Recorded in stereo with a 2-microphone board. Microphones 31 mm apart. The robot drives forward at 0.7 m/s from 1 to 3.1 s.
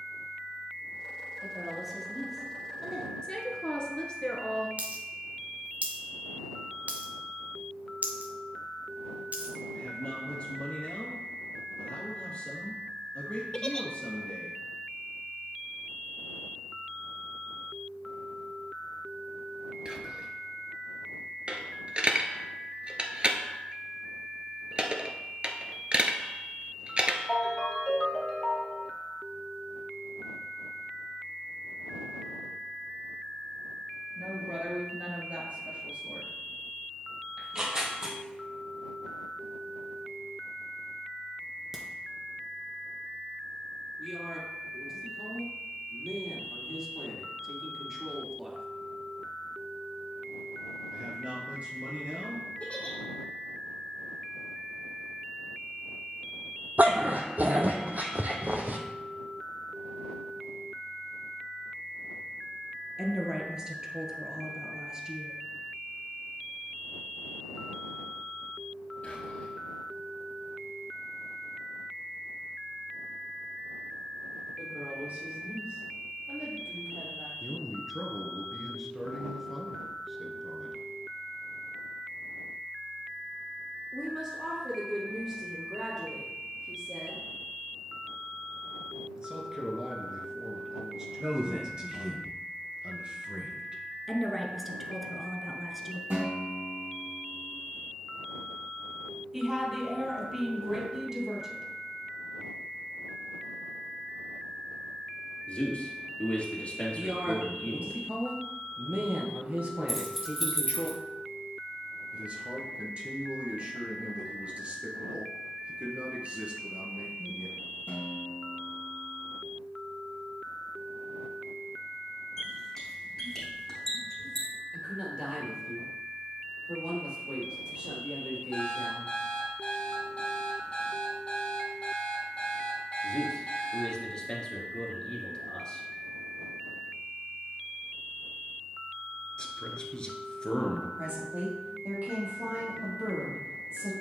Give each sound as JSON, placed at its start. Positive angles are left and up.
{"t": 1.4, "sound": "a woman speaking", "side_deg": -10, "distance_m": 2.5}
{"t": 3.2, "sound": "a woman speaking", "side_deg": 30, "distance_m": 1.3}
{"t": 4.8, "sound": "a dropped coin", "side_deg": -50, "distance_m": 1.0}
{"t": 9.7, "sound": "a man speaking", "side_deg": 40, "distance_m": 1.8}
{"t": 13.5, "sound": "a giggle", "side_deg": 25, "distance_m": 0.6}
{"t": 19.9, "sound": "whispering", "side_deg": -25, "distance_m": 1.4}
{"t": 21.5, "sound": "a dropped coin", "side_deg": -35, "distance_m": 0.8}
{"t": 27.3, "sound": "a ringtone", "side_deg": 20, "distance_m": 2.0}
{"t": 34.1, "sound": "a woman speaking", "side_deg": -45, "distance_m": 2.0}
{"t": 37.4, "sound": "tearing paper", "side_deg": -30, "distance_m": 2.0}
{"t": 41.7, "sound": "a crack", "side_deg": -15, "distance_m": 1.5}
{"t": 44.0, "sound": "a man speaking", "side_deg": -15, "distance_m": 2.5}
{"t": 50.9, "sound": "a man speaking", "side_deg": -50, "distance_m": 1.6}
{"t": 52.6, "sound": "a giggle", "side_deg": 40, "distance_m": 2.5}
{"t": 56.8, "sound": "a dog barking", "side_deg": -65, "distance_m": 1.1}
{"t": 63.0, "sound": "a woman speaking", "side_deg": -20, "distance_m": 1.6}
{"t": 69.0, "sound": "whispering", "side_deg": 40, "distance_m": 2.5}
{"t": 74.6, "sound": "a woman speaking", "side_deg": -55, "distance_m": 4.0}
{"t": 77.4, "sound": "a man speaking", "side_deg": 0, "distance_m": 1.3}
{"t": 83.9, "sound": "a woman speaking", "side_deg": -30, "distance_m": 2.5}
{"t": 89.2, "sound": "a man speaking", "side_deg": -25, "distance_m": 1.6}
{"t": 91.2, "sound": "a man speaking", "side_deg": -30, "distance_m": 1.4}
{"t": 94.1, "sound": "a woman speaking", "side_deg": 0, "distance_m": 1.1}
{"t": 96.1, "sound": "a guitar", "side_deg": -60, "distance_m": 3.0}
{"t": 99.3, "sound": "a woman speaking", "side_deg": -15, "distance_m": 3.0}
{"t": 105.5, "sound": "a man speaking", "side_deg": 45, "distance_m": 2.0}
{"t": 107.0, "sound": "a man speaking", "side_deg": -55, "distance_m": 1.8}
{"t": 109.9, "sound": "keys jangling", "side_deg": -5, "distance_m": 2.0}
{"t": 112.1, "sound": "a man speaking", "side_deg": -40, "distance_m": 1.6}
{"t": 117.9, "sound": "a guitar", "side_deg": 50, "distance_m": 2.5}
{"t": 122.4, "sound": "a squeak", "side_deg": 15, "distance_m": 3.5}
{"t": 124.7, "sound": "a man speaking", "side_deg": -30, "distance_m": 3.0}
{"t": 128.5, "sound": "an alarm clock", "side_deg": 35, "distance_m": 2.5}
{"t": 133.0, "sound": "a man speaking", "side_deg": 25, "distance_m": 2.0}
{"t": 139.4, "sound": "a man speaking", "side_deg": 30, "distance_m": 1.3}
{"t": 141.0, "sound": "a woman speaking", "side_deg": -70, "distance_m": 3.5}